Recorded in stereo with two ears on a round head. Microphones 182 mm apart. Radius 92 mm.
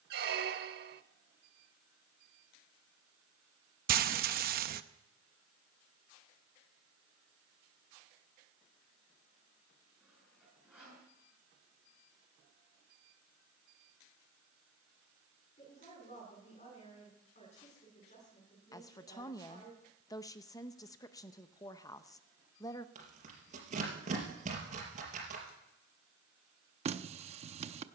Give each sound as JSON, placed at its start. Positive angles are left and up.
{"t": 0.1, "sound": "a squeak", "side_deg": -50, "distance_m": 0.8}
{"t": 3.9, "sound": "frying", "side_deg": -50, "distance_m": 0.7}
{"t": 10.0, "sound": "sawing", "side_deg": 0, "distance_m": 8.5}
{"t": 15.6, "sound": "a woman speaking", "side_deg": 35, "distance_m": 9.5}
{"t": 18.7, "sound": "a woman speaking", "side_deg": 15, "distance_m": 0.7}
{"t": 22.9, "sound": "tearing paper", "side_deg": -35, "distance_m": 4.5}
{"t": 26.9, "sound": "a running tap", "side_deg": -35, "distance_m": 0.6}